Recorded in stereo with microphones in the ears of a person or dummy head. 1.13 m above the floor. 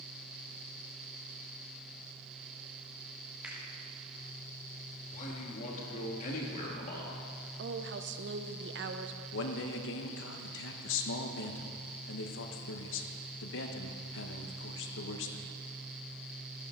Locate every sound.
3.4 s a finger snap: 5° right (ahead or behind), 2.5 m
5.1 s a man speaking: 40° left (ahead or behind), 1.9 m
7.6 s a woman speaking: 55° right (ahead or behind), 0.8 m
9.3 s a man speaking: 65° left (ahead or behind), 1.3 m